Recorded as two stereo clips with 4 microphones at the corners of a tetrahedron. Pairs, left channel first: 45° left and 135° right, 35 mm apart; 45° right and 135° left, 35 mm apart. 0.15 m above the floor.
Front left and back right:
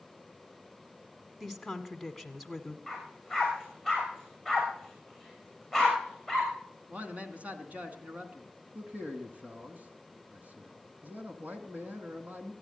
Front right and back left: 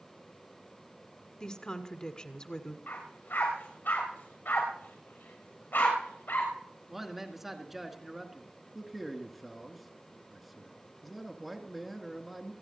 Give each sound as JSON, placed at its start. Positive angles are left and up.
{"t": 1.4, "sound": "a woman speaking", "azimuth_deg": -55, "distance_m": 1.4}
{"t": 2.9, "sound": "a dog barking", "azimuth_deg": -55, "distance_m": 6.5}
{"t": 6.9, "sound": "a man speaking", "azimuth_deg": -145, "distance_m": 2.0}
{"t": 8.8, "sound": "a man speaking", "azimuth_deg": -135, "distance_m": 2.0}